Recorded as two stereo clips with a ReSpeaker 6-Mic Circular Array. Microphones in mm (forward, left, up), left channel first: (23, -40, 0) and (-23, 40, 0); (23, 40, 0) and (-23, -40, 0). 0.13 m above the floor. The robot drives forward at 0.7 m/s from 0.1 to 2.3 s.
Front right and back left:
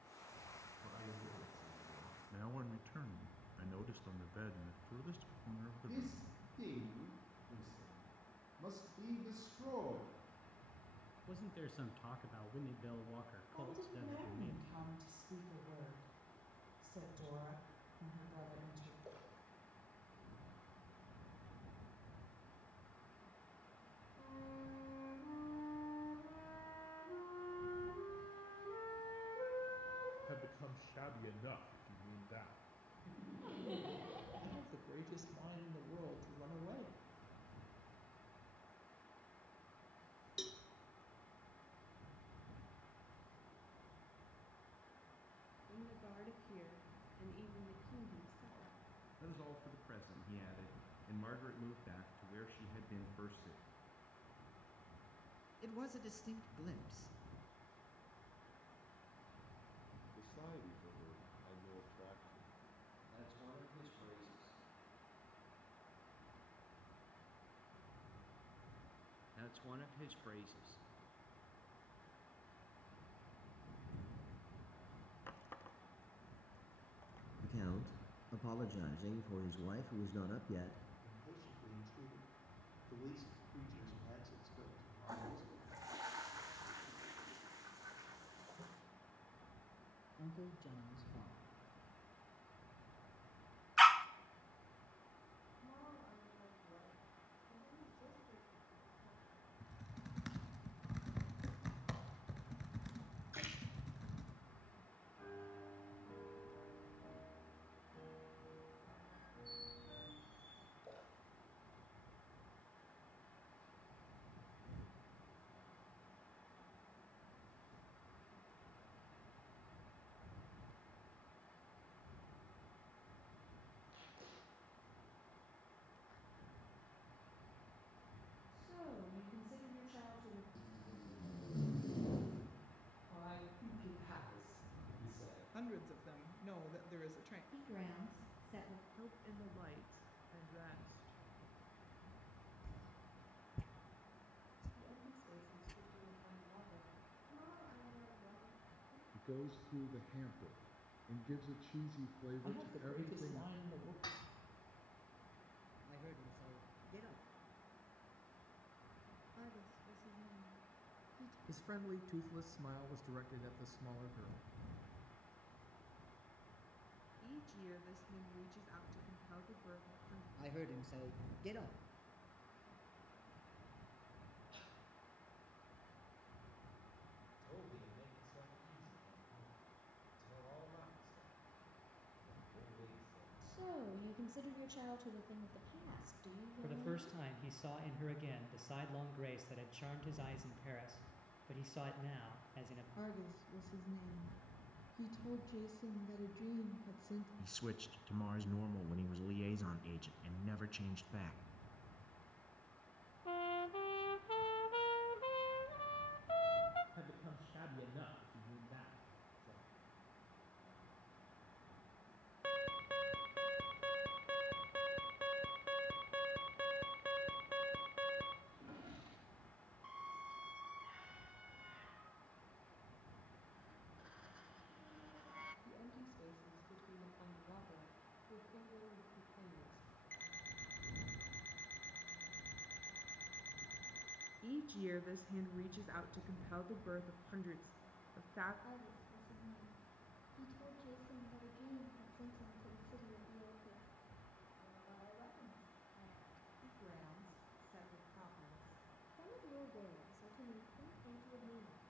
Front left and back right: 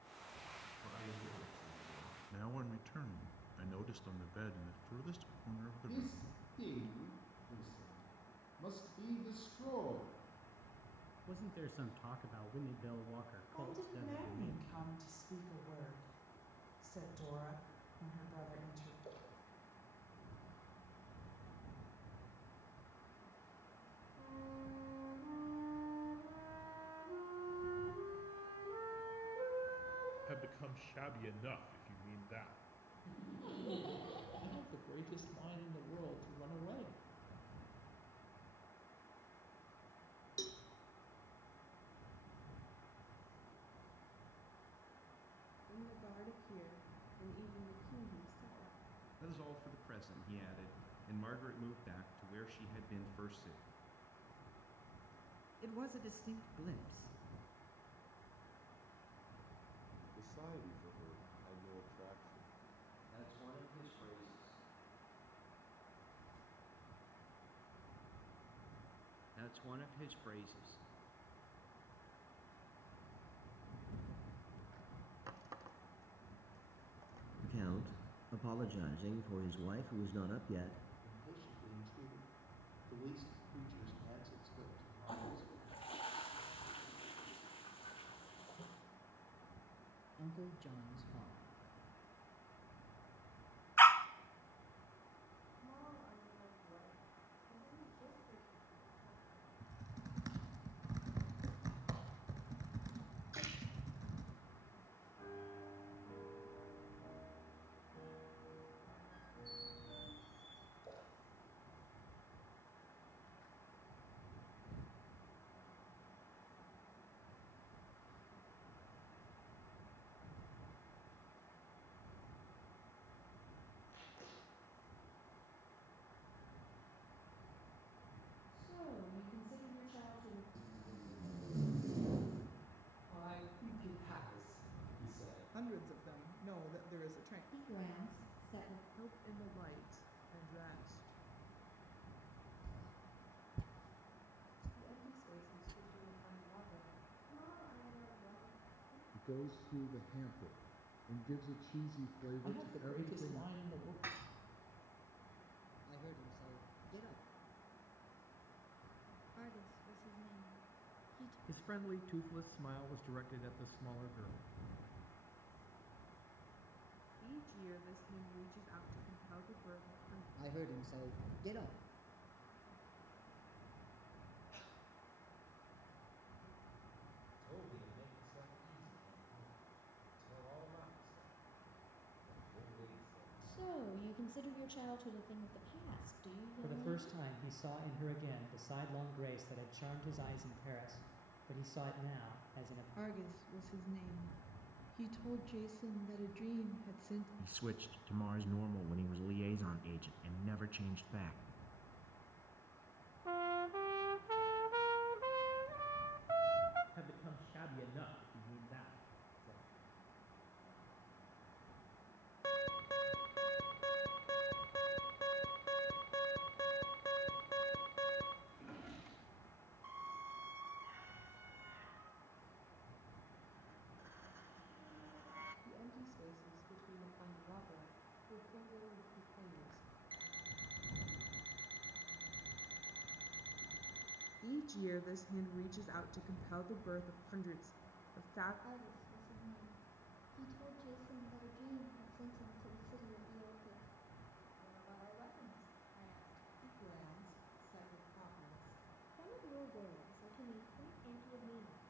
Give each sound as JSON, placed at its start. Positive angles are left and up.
{"t": 0.8, "sound": "a man speaking", "azimuth_deg": 160, "distance_m": 6.0}
{"t": 2.3, "sound": "a man speaking", "azimuth_deg": 160, "distance_m": 1.3}
{"t": 5.9, "sound": "a man speaking", "azimuth_deg": 70, "distance_m": 4.0}
{"t": 11.3, "sound": "a man speaking", "azimuth_deg": -120, "distance_m": 1.5}
{"t": 13.5, "sound": "a woman speaking", "azimuth_deg": 145, "distance_m": 8.0}
{"t": 19.0, "sound": "a splash", "azimuth_deg": 50, "distance_m": 4.5}
{"t": 24.2, "sound": "a flute", "azimuth_deg": -95, "distance_m": 6.0}
{"t": 30.3, "sound": "a man speaking", "azimuth_deg": -30, "distance_m": 2.0}
{"t": 33.0, "sound": "laughter", "azimuth_deg": 50, "distance_m": 3.0}
{"t": 34.4, "sound": "a woman speaking", "azimuth_deg": 80, "distance_m": 3.5}
{"t": 40.4, "sound": "a cowbell", "azimuth_deg": 35, "distance_m": 1.5}
{"t": 45.7, "sound": "a woman speaking", "azimuth_deg": 15, "distance_m": 3.0}
{"t": 49.2, "sound": "a man speaking", "azimuth_deg": -30, "distance_m": 1.4}
{"t": 55.6, "sound": "a man speaking", "azimuth_deg": -145, "distance_m": 1.1}
{"t": 60.2, "sound": "a man speaking", "azimuth_deg": -75, "distance_m": 3.0}
{"t": 63.1, "sound": "a man speaking", "azimuth_deg": 130, "distance_m": 6.0}
{"t": 69.4, "sound": "a man speaking", "azimuth_deg": -175, "distance_m": 1.3}
{"t": 75.3, "sound": "a running tap", "azimuth_deg": -105, "distance_m": 1.0}
{"t": 77.4, "sound": "a man speaking", "azimuth_deg": -80, "distance_m": 1.2}
{"t": 81.0, "sound": "a man speaking", "azimuth_deg": -105, "distance_m": 6.0}
{"t": 85.1, "sound": "a toilet flushing", "azimuth_deg": 70, "distance_m": 1.6}
{"t": 90.2, "sound": "a man speaking", "azimuth_deg": -35, "distance_m": 2.0}
{"t": 93.8, "sound": "a dog barking", "azimuth_deg": 30, "distance_m": 0.5}
{"t": 95.6, "sound": "a woman speaking", "azimuth_deg": -20, "distance_m": 6.5}
{"t": 99.6, "sound": "typing on a keyboard", "azimuth_deg": -155, "distance_m": 2.0}
{"t": 103.3, "sound": "a splash", "azimuth_deg": 180, "distance_m": 2.5}
{"t": 105.2, "sound": "a piano", "azimuth_deg": 10, "distance_m": 6.5}
{"t": 109.1, "sound": "a squeak", "azimuth_deg": 150, "distance_m": 3.5}
{"t": 110.8, "sound": "a splash", "azimuth_deg": 15, "distance_m": 4.5}
{"t": 123.9, "sound": "tape being pulled", "azimuth_deg": 125, "distance_m": 6.0}
{"t": 128.5, "sound": "a woman speaking", "azimuth_deg": 40, "distance_m": 5.5}
{"t": 130.6, "sound": "tape being pulled", "azimuth_deg": -75, "distance_m": 3.0}
{"t": 133.1, "sound": "a man speaking", "azimuth_deg": 5, "distance_m": 7.0}
{"t": 135.5, "sound": "a woman speaking", "azimuth_deg": -150, "distance_m": 2.0}
{"t": 137.5, "sound": "a woman speaking", "azimuth_deg": 45, "distance_m": 3.5}
{"t": 139.0, "sound": "a woman speaking", "azimuth_deg": 65, "distance_m": 1.6}
{"t": 142.6, "sound": "a whoosh", "azimuth_deg": -145, "distance_m": 0.6}
{"t": 144.8, "sound": "a woman speaking", "azimuth_deg": 110, "distance_m": 6.5}
{"t": 147.3, "sound": "a woman speaking", "azimuth_deg": 95, "distance_m": 7.5}
{"t": 149.1, "sound": "a man speaking", "azimuth_deg": 40, "distance_m": 1.6}
{"t": 152.4, "sound": "a woman speaking", "azimuth_deg": 180, "distance_m": 4.5}
{"t": 154.0, "sound": "dishes clattering", "azimuth_deg": -60, "distance_m": 1.4}
{"t": 155.8, "sound": "a man speaking", "azimuth_deg": 60, "distance_m": 1.8}
{"t": 159.4, "sound": "a woman speaking", "azimuth_deg": 150, "distance_m": 1.7}
{"t": 161.5, "sound": "a man speaking", "azimuth_deg": 115, "distance_m": 1.3}
{"t": 167.2, "sound": "a woman speaking", "azimuth_deg": -150, "distance_m": 1.2}
{"t": 170.4, "sound": "a man speaking", "azimuth_deg": -155, "distance_m": 2.0}
{"t": 174.5, "sound": "breathing", "azimuth_deg": 120, "distance_m": 2.5}
{"t": 177.4, "sound": "a man speaking", "azimuth_deg": -95, "distance_m": 7.5}
{"t": 183.4, "sound": "a woman speaking", "azimuth_deg": 85, "distance_m": 2.5}
{"t": 186.6, "sound": "a man speaking", "azimuth_deg": -160, "distance_m": 3.0}
{"t": 193.0, "sound": "a woman speaking", "azimuth_deg": -25, "distance_m": 2.5}
{"t": 197.4, "sound": "a man speaking", "azimuth_deg": -135, "distance_m": 1.1}
{"t": 203.2, "sound": "a trumpet", "azimuth_deg": -70, "distance_m": 0.5}
{"t": 206.9, "sound": "a man speaking", "azimuth_deg": 115, "distance_m": 2.5}
{"t": 212.4, "sound": "an alarm", "azimuth_deg": 60, "distance_m": 1.0}
{"t": 218.5, "sound": "a drawer", "azimuth_deg": 150, "distance_m": 6.0}
{"t": 219.8, "sound": "a squeak", "azimuth_deg": -170, "distance_m": 0.8}
{"t": 225.7, "sound": "a woman speaking", "azimuth_deg": -65, "distance_m": 4.5}
{"t": 230.1, "sound": "an alarm clock", "azimuth_deg": -125, "distance_m": 1.5}
{"t": 234.4, "sound": "a woman speaking", "azimuth_deg": 55, "distance_m": 1.4}
{"t": 238.6, "sound": "a woman speaking", "azimuth_deg": -80, "distance_m": 5.0}
{"t": 244.6, "sound": "a woman speaking", "azimuth_deg": -30, "distance_m": 7.5}
{"t": 246.6, "sound": "a woman speaking", "azimuth_deg": 50, "distance_m": 6.0}
{"t": 249.2, "sound": "a woman speaking", "azimuth_deg": -10, "distance_m": 3.5}